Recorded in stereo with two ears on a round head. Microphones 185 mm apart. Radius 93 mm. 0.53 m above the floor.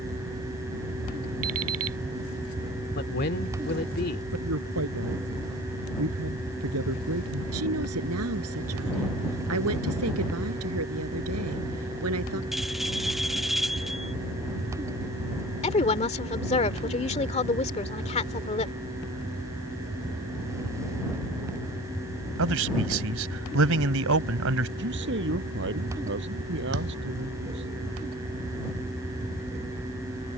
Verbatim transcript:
But when will it be? But you're quite right. We've been together three times. She knows it now, said Johnny. I went to say goodbye to her the other day when I thought... Everyone must have observed what are usually called the whiskers on a cat's upper lip. Other species living in the open under... Did you say you're hiding, cousin? He asked.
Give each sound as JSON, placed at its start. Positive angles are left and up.
{"t": 1.4, "sound": "an alarm clock", "side_deg": -85}
{"t": 3.0, "sound": "a man speaking", "side_deg": 50}
{"t": 4.3, "sound": "a man speaking", "side_deg": -85}
{"t": 7.5, "sound": "a woman speaking", "side_deg": -85}
{"t": 12.5, "sound": "a bell", "side_deg": 0}
{"t": 15.6, "sound": "a woman speaking", "side_deg": 30}
{"t": 22.4, "sound": "a man speaking", "side_deg": -70}
{"t": 24.8, "sound": "a man speaking", "side_deg": -60}
{"t": 26.7, "sound": "a thud", "side_deg": -80}